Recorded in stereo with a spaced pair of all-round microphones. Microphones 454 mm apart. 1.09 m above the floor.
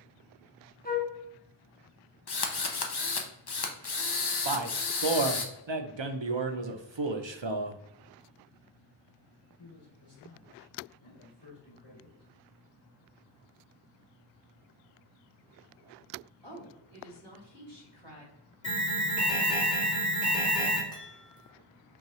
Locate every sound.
0.8 s a flute: 20° left (ahead or behind), 0.6 m
2.3 s a drill: 60° left (ahead or behind), 0.6 m
4.5 s a man speaking: 75° right (ahead or behind), 0.6 m
9.6 s a man speaking: 65° left (ahead or behind), 1.4 m
16.4 s a woman speaking: 60° right (ahead or behind), 2.0 m
18.6 s an alarm: 70° left (ahead or behind), 2 m
20.9 s a chime: 10° left (ahead or behind), 1.2 m